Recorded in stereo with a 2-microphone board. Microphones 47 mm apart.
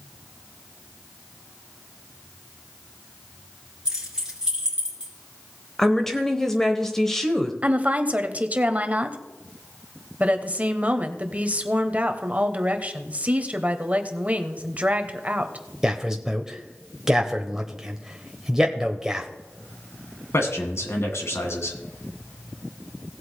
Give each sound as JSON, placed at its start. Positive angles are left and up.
{"t": 3.9, "sound": "keys jangling", "side_deg": -15, "distance_m": 3.0}
{"t": 5.8, "sound": "a woman speaking", "side_deg": 10, "distance_m": 0.9}
{"t": 7.6, "sound": "a woman speaking", "side_deg": -30, "distance_m": 1.0}
{"t": 10.2, "sound": "a woman speaking", "side_deg": -30, "distance_m": 1.1}
{"t": 15.8, "sound": "a man speaking", "side_deg": -10, "distance_m": 0.9}
{"t": 20.3, "sound": "a man speaking", "side_deg": 65, "distance_m": 2.5}